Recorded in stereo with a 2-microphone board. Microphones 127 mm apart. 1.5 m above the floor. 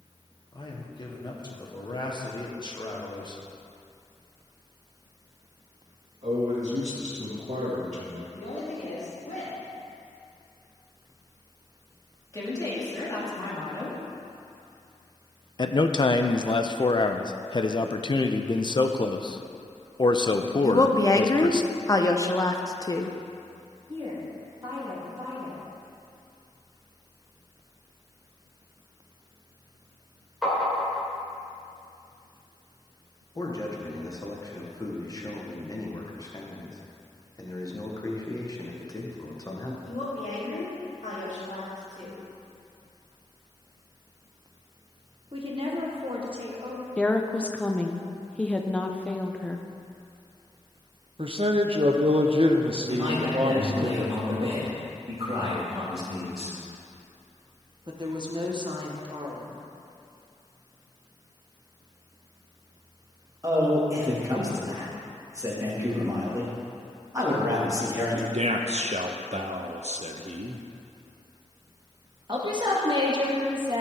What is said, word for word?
I am given up to the veracity of its shrouds. Oh, it is useless to inquire into it. The only thing is, when? Give and take, sir, that's my motto. At no time these last four hours had his opportunity been so close, or so poor. You won't be angry? Alyosha laughed too. Here, Fido, Fido. Poor judgment in the selection of food is shown in many workers' families, and there is no appreciation of its influence on health. You won't be angry? Alyosha laughed too. We could never afford to take over. Eric was coming. He had not failed her. Percentage of illegitimacy belongs to our bed. He cried upon his knees. But there was no sign of Carl. Oh, if it comes to that, said Andrew mildly, I would rather see her. Dance shalt thou, said he. Help yourself, Major, said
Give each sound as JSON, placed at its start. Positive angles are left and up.
{"t": 0.5, "sound": "a man speaking", "side_deg": 35, "distance_m": 1.3}
{"t": 6.2, "sound": "a man speaking", "side_deg": -60, "distance_m": 2.0}
{"t": 8.3, "sound": "a woman speaking", "side_deg": 70, "distance_m": 2.5}
{"t": 12.3, "sound": "a woman speaking", "side_deg": 30, "distance_m": 2.5}
{"t": 15.6, "sound": "a man speaking", "side_deg": 40, "distance_m": 0.5}
{"t": 20.6, "sound": "a woman speaking", "side_deg": 25, "distance_m": 0.6}
{"t": 23.9, "sound": "a woman speaking", "side_deg": -35, "distance_m": 3.0}
{"t": 30.4, "sound": "tapping", "side_deg": 0, "distance_m": 2.5}
{"t": 33.4, "sound": "a man speaking", "side_deg": 30, "distance_m": 1.3}
{"t": 39.8, "sound": "a woman speaking", "side_deg": 80, "distance_m": 3.0}
{"t": 45.3, "sound": "a woman speaking", "side_deg": -45, "distance_m": 1.1}
{"t": 47.0, "sound": "a woman speaking", "side_deg": 10, "distance_m": 0.5}
{"t": 51.2, "sound": "a man speaking", "side_deg": -45, "distance_m": 0.8}
{"t": 52.9, "sound": "a man speaking", "side_deg": -50, "distance_m": 3.0}
{"t": 57.9, "sound": "a woman speaking", "side_deg": -40, "distance_m": 1.3}
{"t": 63.4, "sound": "a man speaking", "side_deg": -25, "distance_m": 2.0}
{"t": 68.3, "sound": "a man speaking", "side_deg": -60, "distance_m": 0.5}
{"t": 72.3, "sound": "a woman speaking", "side_deg": -40, "distance_m": 2.0}